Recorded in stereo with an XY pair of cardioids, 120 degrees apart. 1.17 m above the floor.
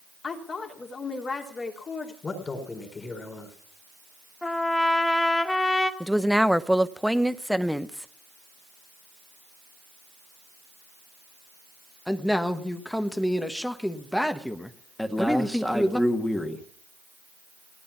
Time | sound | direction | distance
0.2 | a woman speaking | 35° left | 3 m
2.2 | a man speaking | 30° left | 4 m
4.4 | a trumpet | 15° left | 1.4 m
6.0 | a woman speaking | straight ahead | 0.8 m
12.1 | a man speaking | 5° left | 1.4 m
15.0 | a man speaking | 5° left | 1.9 m